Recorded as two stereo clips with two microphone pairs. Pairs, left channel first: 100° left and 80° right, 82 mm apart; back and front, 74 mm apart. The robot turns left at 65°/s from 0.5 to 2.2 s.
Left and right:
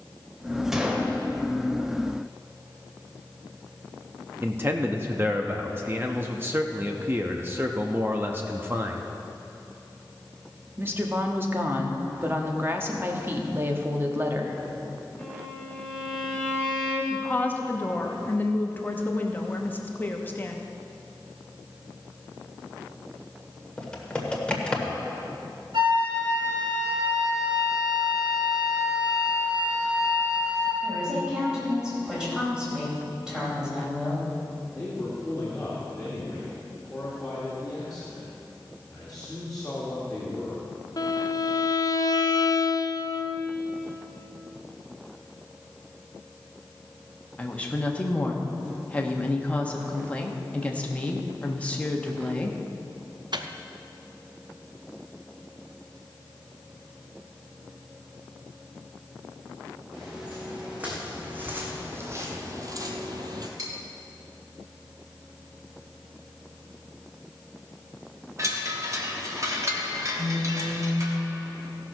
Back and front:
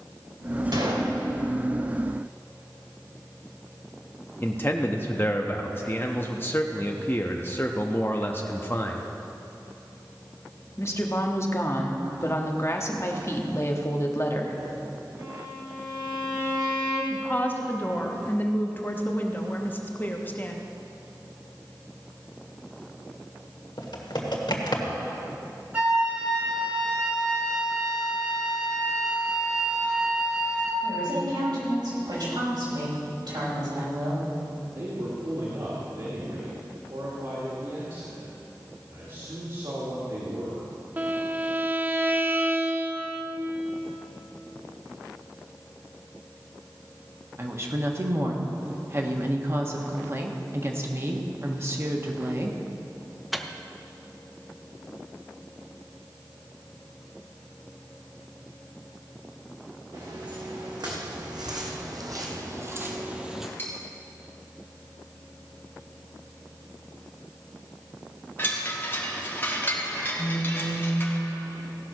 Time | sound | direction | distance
0.7 | a gunshot | 5° left | 1.8 m
4.4 | a man speaking | 135° right | 0.6 m
10.8 | a woman speaking | 140° right | 1.1 m
15.2 | a violin | 20° left | 3 m
17.1 | a woman speaking | 140° left | 1.0 m
23.8 | typing on a keyboard | 175° left | 1.4 m
25.7 | a flute | 70° right | 4 m
30.8 | a woman speaking | straight ahead | 4.5 m
34.8 | a man speaking | 15° left | 2 m
41.0 | a violin | 60° left | 0.6 m
47.4 | a woman speaking | 35° left | 1.1 m
53.3 | a microwave | 90° right | 0.6 m
59.9 | footsteps | 5° right | 3.5 m
63.6 | cutlery clinking | 120° right | 2.5 m
68.4 | a chime | 125° right | 1.2 m
70.2 | a phone buzzing | 175° right | 0.9 m